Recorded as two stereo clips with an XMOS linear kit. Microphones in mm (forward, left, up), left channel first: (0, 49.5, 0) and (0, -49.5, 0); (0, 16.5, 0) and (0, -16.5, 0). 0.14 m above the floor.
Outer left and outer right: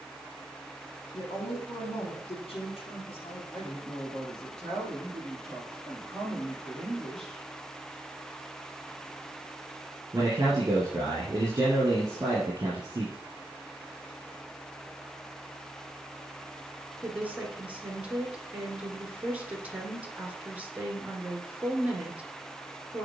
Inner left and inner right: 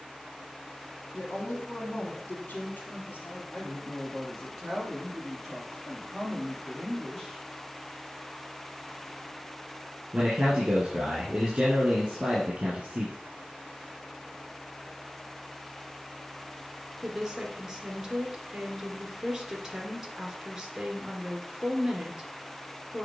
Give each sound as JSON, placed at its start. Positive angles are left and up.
{"t": 1.1, "sound": "a woman speaking", "side_deg": 70, "distance_m": 4.0}
{"t": 3.5, "sound": "a woman speaking", "side_deg": 5, "distance_m": 4.0}
{"t": 10.1, "sound": "a man speaking", "side_deg": -30, "distance_m": 3.0}
{"t": 17.0, "sound": "a woman speaking", "side_deg": -15, "distance_m": 2.0}